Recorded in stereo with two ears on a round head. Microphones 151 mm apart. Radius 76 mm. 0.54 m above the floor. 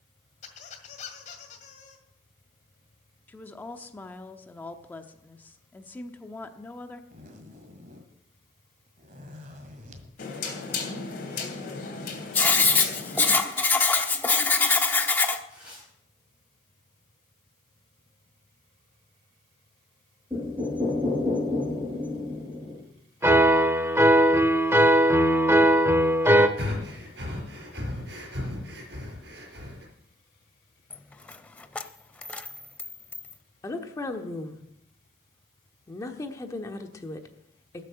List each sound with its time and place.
0.4 s a squeak: 45° left (ahead or behind), 2 m
3.3 s a woman speaking: 10° left (ahead or behind), 0.8 m
7.1 s a zipper: 45° right (ahead or behind), 1.8 m
10.2 s knocking: 55° left (ahead or behind), 3 m
12.3 s writing: 10° left (ahead or behind), 1.0 m
15.5 s tearing paper: 5° right (ahead or behind), 8 m
20.3 s knocking: 10° right (ahead or behind), 7.5 m
23.2 s a piano: 15° right (ahead or behind), 0.9 m
26.6 s breathing: 70° right (ahead or behind), 4 m
30.9 s a dropped coin: 10° left (ahead or behind), 0.6 m
33.6 s a woman speaking: 20° left (ahead or behind), 1.1 m